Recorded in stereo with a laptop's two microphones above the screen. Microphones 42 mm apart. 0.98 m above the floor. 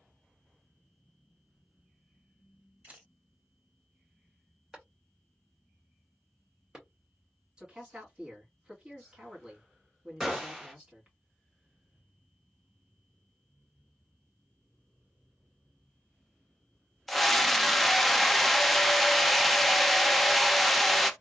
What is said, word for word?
So cast out fear, for fear is cowardly when it is not mastered.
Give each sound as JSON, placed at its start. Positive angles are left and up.
{"t": 2.9, "sound": "a camera shutter", "side_deg": -30, "distance_m": 1.9}
{"t": 4.7, "sound": "a clap", "side_deg": -10, "distance_m": 2.5}
{"t": 7.6, "sound": "a man speaking", "side_deg": -20, "distance_m": 2.5}
{"t": 10.2, "sound": "a gunshot", "side_deg": -10, "distance_m": 1.0}
{"t": 17.1, "sound": "a scream", "side_deg": 5, "distance_m": 0.8}